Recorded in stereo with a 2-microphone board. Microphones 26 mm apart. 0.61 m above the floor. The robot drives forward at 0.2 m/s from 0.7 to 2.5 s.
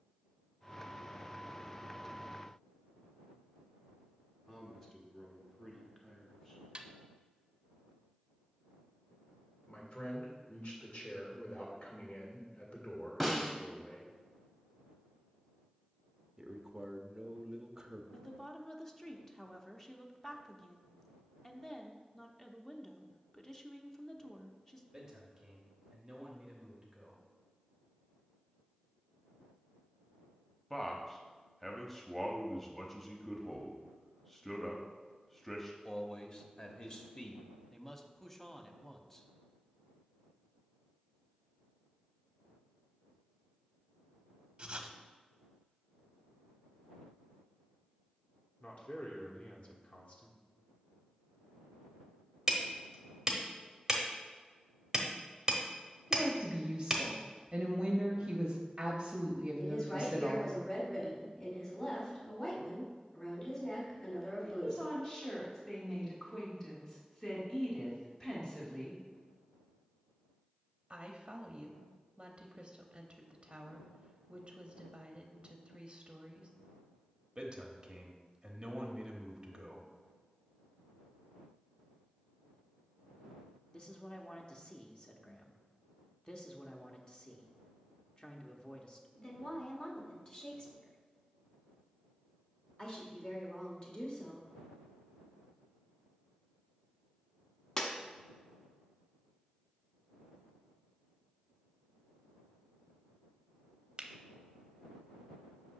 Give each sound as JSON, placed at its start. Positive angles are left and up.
{"t": 4.5, "sound": "a man speaking", "side_deg": 20, "distance_m": 1.1}
{"t": 6.8, "sound": "a snare drum", "side_deg": -40, "distance_m": 0.5}
{"t": 9.7, "sound": "a man speaking", "side_deg": 65, "distance_m": 2.0}
{"t": 13.2, "sound": "a snare drum", "side_deg": 0, "distance_m": 0.9}
{"t": 16.4, "sound": "a man speaking", "side_deg": -15, "distance_m": 0.6}
{"t": 18.1, "sound": "a woman speaking", "side_deg": 20, "distance_m": 0.7}
{"t": 24.9, "sound": "a man speaking", "side_deg": -20, "distance_m": 1.0}
{"t": 30.7, "sound": "a man speaking", "side_deg": 10, "distance_m": 0.7}
{"t": 35.9, "sound": "a man speaking", "side_deg": 40, "distance_m": 1.0}
{"t": 37.7, "sound": "a man speaking", "side_deg": 15, "distance_m": 0.7}
{"t": 44.6, "sound": "writing", "side_deg": -40, "distance_m": 0.7}
{"t": 48.6, "sound": "a man speaking", "side_deg": 55, "distance_m": 1.3}
{"t": 52.5, "sound": "hammering", "side_deg": -15, "distance_m": 1.1}
{"t": 56.1, "sound": "a woman speaking", "side_deg": -35, "distance_m": 0.8}
{"t": 59.6, "sound": "a woman speaking", "side_deg": 40, "distance_m": 1.6}
{"t": 64.4, "sound": "a woman speaking", "side_deg": 20, "distance_m": 1.7}
{"t": 70.9, "sound": "a woman speaking", "side_deg": -30, "distance_m": 0.6}
{"t": 77.3, "sound": "a man speaking", "side_deg": -25, "distance_m": 1.0}
{"t": 83.7, "sound": "a man speaking", "side_deg": 35, "distance_m": 0.8}
{"t": 89.2, "sound": "a woman speaking", "side_deg": 35, "distance_m": 1.3}
{"t": 92.8, "sound": "a woman speaking", "side_deg": 30, "distance_m": 1.5}
{"t": 97.8, "sound": "breaking glass", "side_deg": 25, "distance_m": 0.8}
{"t": 104.0, "sound": "a finger snap", "side_deg": -35, "distance_m": 0.6}